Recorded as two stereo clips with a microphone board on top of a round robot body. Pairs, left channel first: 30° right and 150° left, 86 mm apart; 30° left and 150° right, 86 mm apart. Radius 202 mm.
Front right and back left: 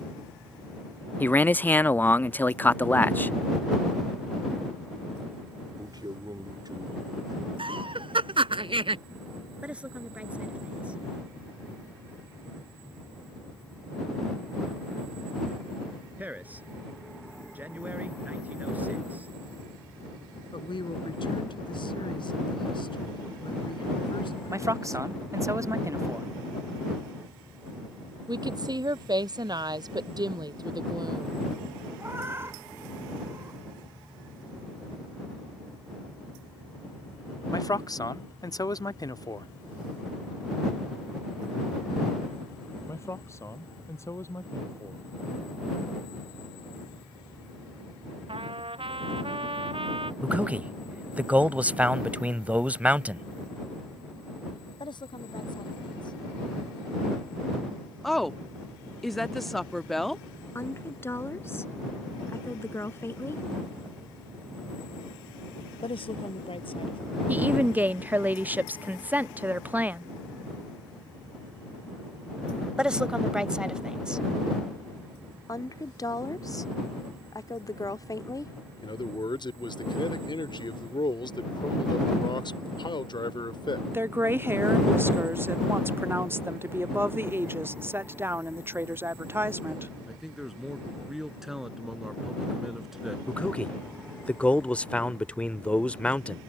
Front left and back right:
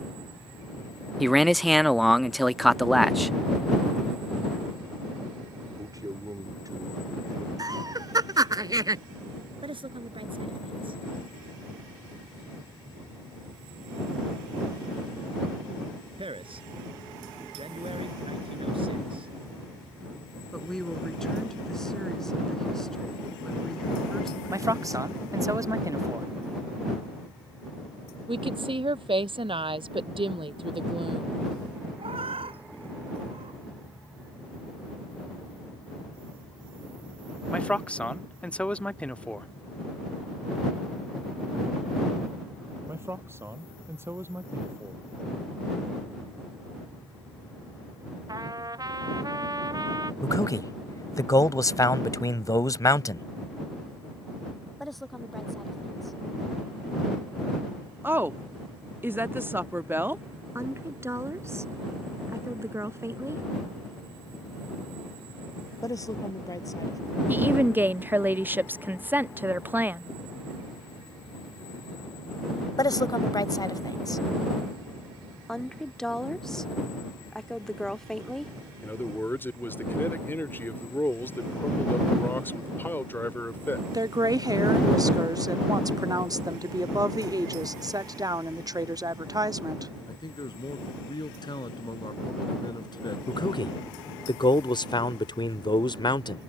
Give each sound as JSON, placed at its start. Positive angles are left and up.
{"t": 1.2, "sound": "a man speaking", "azimuth_deg": -60}
{"t": 5.8, "sound": "a man speaking", "azimuth_deg": 175}
{"t": 7.6, "sound": "laughter", "azimuth_deg": 165}
{"t": 9.6, "sound": "a woman speaking", "azimuth_deg": -135}
{"t": 16.2, "sound": "a man speaking", "azimuth_deg": -140}
{"t": 20.5, "sound": "a woman speaking", "azimuth_deg": -55}
{"t": 24.5, "sound": "a man speaking", "azimuth_deg": -175}
{"t": 28.3, "sound": "a woman speaking", "azimuth_deg": -170}
{"t": 32.0, "sound": "a cat meowing", "azimuth_deg": -145}
{"t": 37.5, "sound": "a man speaking", "azimuth_deg": -40}
{"t": 42.9, "sound": "a man speaking", "azimuth_deg": -90}
{"t": 48.3, "sound": "a trumpet", "azimuth_deg": 165}
{"t": 50.2, "sound": "a man speaking", "azimuth_deg": 75}
{"t": 54.8, "sound": "a woman speaking", "azimuth_deg": -60}
{"t": 58.0, "sound": "a woman speaking", "azimuth_deg": -115}
{"t": 60.5, "sound": "a woman speaking", "azimuth_deg": -90}
{"t": 65.8, "sound": "a woman speaking", "azimuth_deg": -20}
{"t": 67.3, "sound": "a woman speaking", "azimuth_deg": -175}
{"t": 72.8, "sound": "a woman speaking", "azimuth_deg": 70}
{"t": 75.5, "sound": "a woman speaking", "azimuth_deg": -55}
{"t": 78.8, "sound": "a man speaking", "azimuth_deg": -35}
{"t": 83.9, "sound": "a woman speaking", "azimuth_deg": -155}
{"t": 90.1, "sound": "a man speaking", "azimuth_deg": 65}
{"t": 93.3, "sound": "a man speaking", "azimuth_deg": 45}